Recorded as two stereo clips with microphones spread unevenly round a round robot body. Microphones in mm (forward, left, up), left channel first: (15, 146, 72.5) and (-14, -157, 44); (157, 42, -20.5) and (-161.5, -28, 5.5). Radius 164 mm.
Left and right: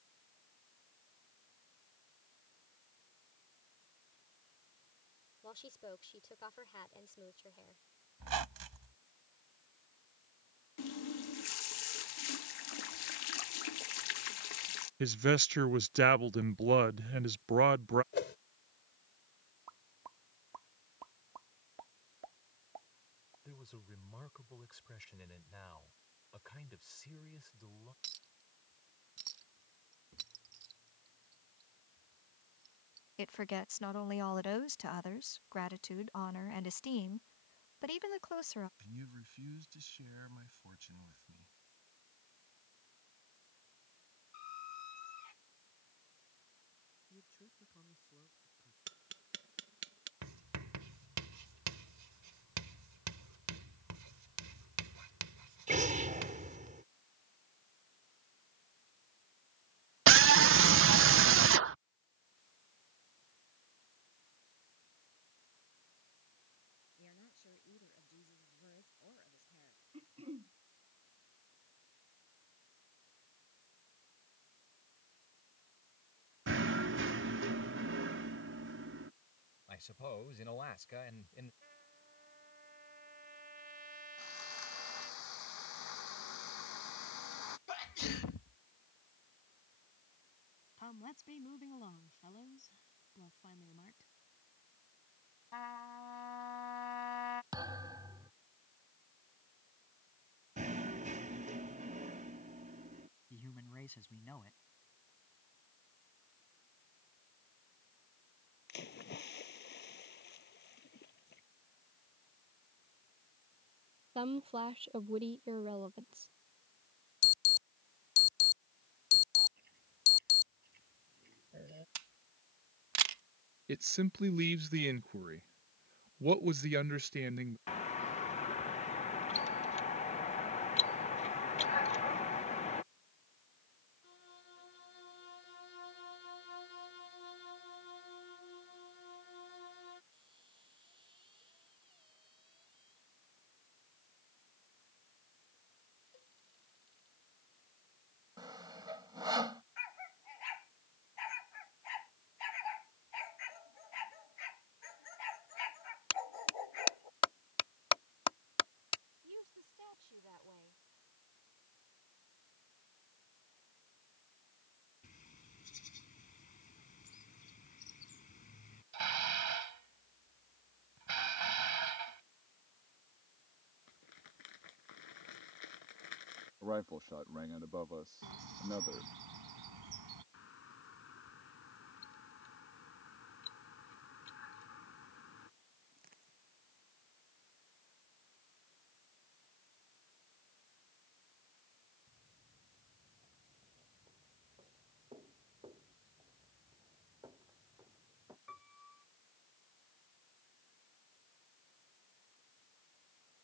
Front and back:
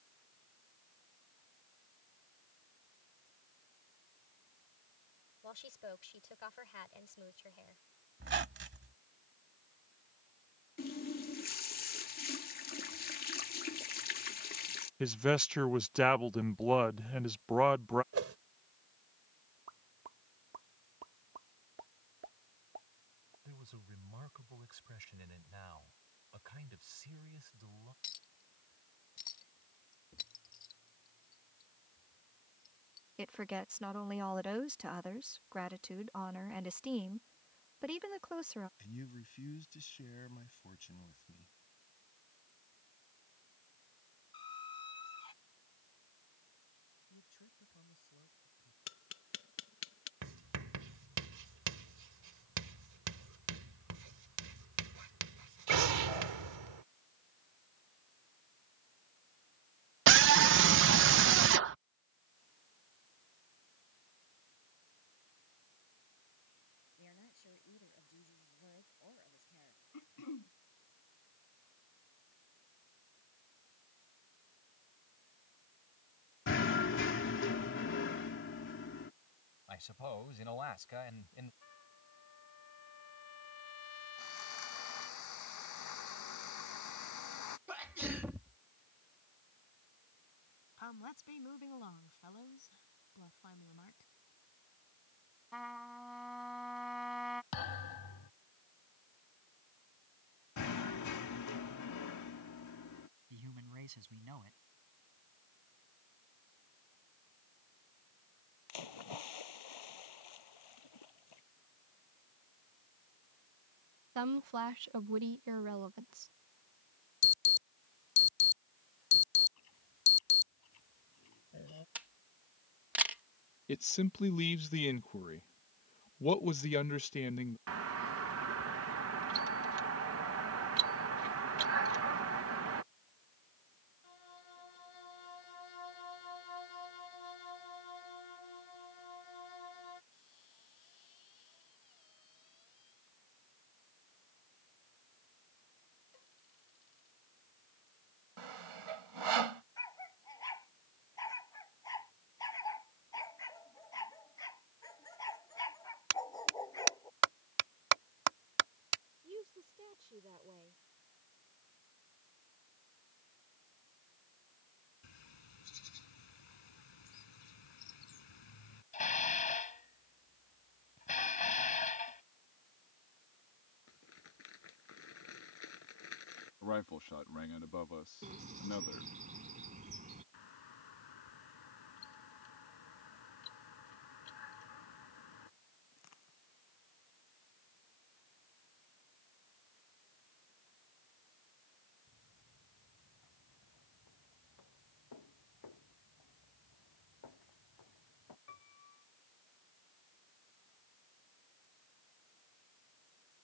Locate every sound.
5.4 s a woman speaking: 10° left
8.2 s a squeak: 120° right
10.8 s a running tap: 75° left
15.0 s a man speaking: 75° right
18.1 s a whoosh: 140° left
19.7 s a pop: 115° right
23.4 s a man speaking: 175° left
28.0 s a clink: 55° right
33.2 s a woman speaking: 105° left
38.8 s a man speaking: 55° right
44.3 s a squeak: 80° left
47.1 s a man speaking: straight ahead
48.9 s tapping: 40° right
50.2 s writing: 130° right
55.7 s an explosion: 165° right
60.1 s a scream: 120° right
67.0 s a woman speaking: 45° left
69.9 s throat clearing: 25° right
76.5 s knocking: 45° right
79.7 s a man speaking: 20° left
81.6 s a trumpet: 30° right
84.2 s sawing: 50° left
87.7 s a sneeze: 105° left
90.8 s a woman speaking: 15° left
95.5 s a trumpet: 105° left
97.5 s a thud: 15° right
100.6 s knocking: 30° right
103.3 s a man speaking: 170° left
108.7 s a splash: 25° left
114.2 s a woman speaking: 155° right
117.2 s an alarm: 65° left
119.6 s chewing: 35° right
122.0 s a camera shutter: 80° right
123.7 s a man speaking: 50° right
127.7 s a doorbell: 150° left
134.0 s a violin: 30° left
140.1 s a squeak: 20° right
146.1 s a cowbell: 30° left
148.4 s sawing: 175° right
149.8 s a dog barking: 90° left
156.1 s a clap: 160° left
159.2 s a woman speaking: 95° right
165.0 s a bird: 20° left
168.9 s dishes clattering: 60° right
173.9 s a rattle: 60° left
176.6 s a man speaking: 20° right
178.2 s a bird: 100° right
180.3 s a doorbell: 35° left
185.9 s crushing: 30° right
192.1 s footsteps: 30° right; by 198.4 s 15° right
198.5 s a piano: 5° right